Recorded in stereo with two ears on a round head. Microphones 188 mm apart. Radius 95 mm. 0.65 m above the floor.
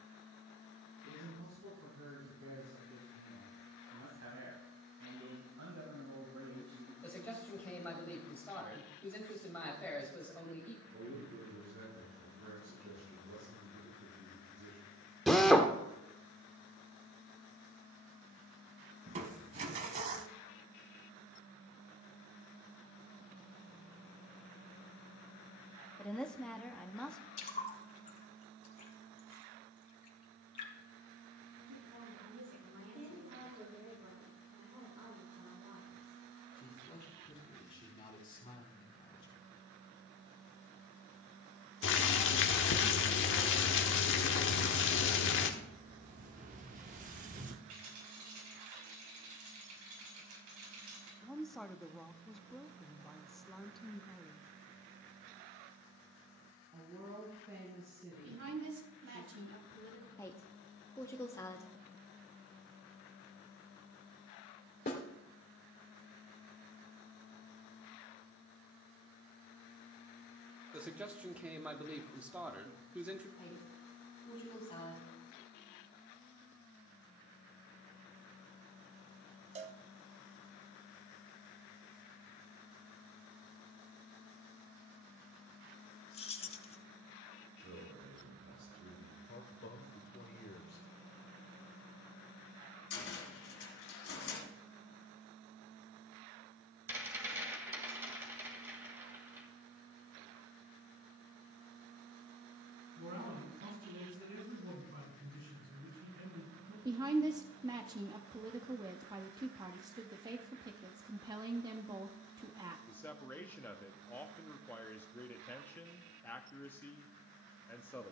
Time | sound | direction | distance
1.0 | a man speaking | 65° right (ahead or behind) | 6 m
7.0 | a man speaking | 10° left (ahead or behind) | 3 m
10.9 | a man speaking | 65° right (ahead or behind) | 6 m
15.3 | a drill | centre (ahead or behind) | 0.8 m
19.1 | crushing | 35° right (ahead or behind) | 1.0 m
26.0 | a woman speaking | 5° left (ahead or behind) | 0.8 m
27.4 | a splash | 35° left (ahead or behind) | 2 m
31.6 | a woman speaking | 85° right | 7 m
32.9 | a woman speaking | 35° right (ahead or behind) | 3 m
36.6 | a man speaking | 25° left (ahead or behind) | 4.5 m
41.8 | boiling | 65° left (ahead or behind) | 1.0 m
45.6 | an explosion | 35° right (ahead or behind) | 0.9 m
47.7 | a rattle | 80° right | 5.5 m
51.2 | a woman speaking | centre (ahead or behind) | 0.6 m
56.7 | a woman speaking | 20° right (ahead or behind) | 4.5 m
58.2 | a woman speaking | 80° right | 3.5 m
60.2 | a woman speaking | 15° left (ahead or behind) | 0.8 m
64.9 | a snare drum | 40° left (ahead or behind) | 1.9 m
70.7 | a man speaking | 5° right (ahead or behind) | 1.0 m
73.4 | a woman speaking | 25° left (ahead or behind) | 4.5 m
79.5 | a cowbell | 30° right (ahead or behind) | 0.7 m
86.1 | keys jangling | 30° left (ahead or behind) | 0.7 m
87.6 | a man speaking | 75° right (ahead or behind) | 3 m
89.3 | a man speaking | 55° left (ahead or behind) | 1.9 m
92.9 | a cupboard door | 55° left (ahead or behind) | 2.5 m
96.9 | a rattle | 10° right (ahead or behind) | 2.5 m
103.0 | a man speaking | 45° right (ahead or behind) | 7 m
106.8 | a woman speaking | 20° right (ahead or behind) | 0.7 m
112.9 | a man speaking | 10° left (ahead or behind) | 0.7 m